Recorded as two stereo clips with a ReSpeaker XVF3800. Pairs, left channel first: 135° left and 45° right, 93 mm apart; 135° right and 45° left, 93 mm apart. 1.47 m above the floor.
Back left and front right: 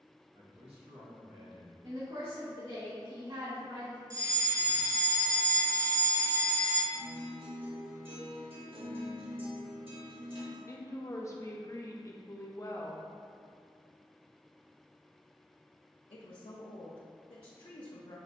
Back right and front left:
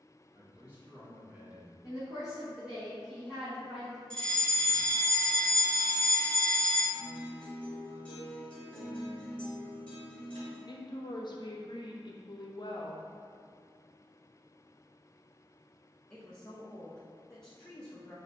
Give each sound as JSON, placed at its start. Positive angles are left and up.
{"t": 0.3, "sound": "a man speaking", "azimuth_deg": -25, "distance_m": 1.8}
{"t": 1.8, "sound": "a woman speaking", "azimuth_deg": -35, "distance_m": 1.7}
{"t": 4.1, "sound": "a fire alarm", "azimuth_deg": -55, "distance_m": 1.1}
{"t": 6.9, "sound": "a guitar", "azimuth_deg": -55, "distance_m": 1.2}
{"t": 10.7, "sound": "a woman speaking", "azimuth_deg": -170, "distance_m": 0.5}
{"t": 16.1, "sound": "a woman speaking", "azimuth_deg": 145, "distance_m": 0.6}